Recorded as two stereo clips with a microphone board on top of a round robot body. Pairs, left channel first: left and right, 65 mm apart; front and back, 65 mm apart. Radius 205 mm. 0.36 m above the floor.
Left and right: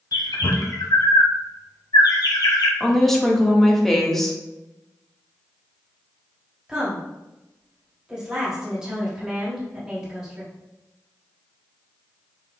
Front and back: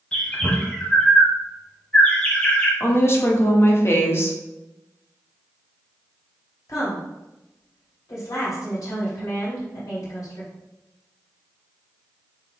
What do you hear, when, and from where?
0.1 s a bird: 75° left, 1.3 m
2.8 s a woman speaking: 5° left, 1.8 m
6.7 s a woman speaking: 15° right, 3 m